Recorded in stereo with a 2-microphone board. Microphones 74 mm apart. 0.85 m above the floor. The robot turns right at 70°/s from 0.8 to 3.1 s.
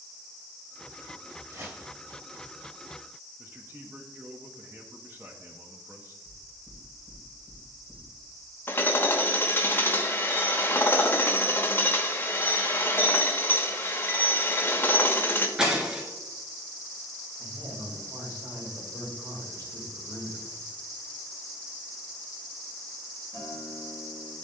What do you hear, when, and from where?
1.5 s a whoosh: 50° right (ahead or behind), 1.3 m; by 1.9 s 25° right (ahead or behind), 1.3 m
3.4 s a man speaking: 25° right (ahead or behind), 1.0 m
6.2 s knocking: 50° right (ahead or behind), 3 m
8.7 s hammering: 30° left (ahead or behind), 0.9 m
15.6 s breaking glass: 10° right (ahead or behind), 1.8 m
17.4 s a man speaking: 60° right (ahead or behind), 3.5 m
23.3 s a guitar: 50° right (ahead or behind), 4 m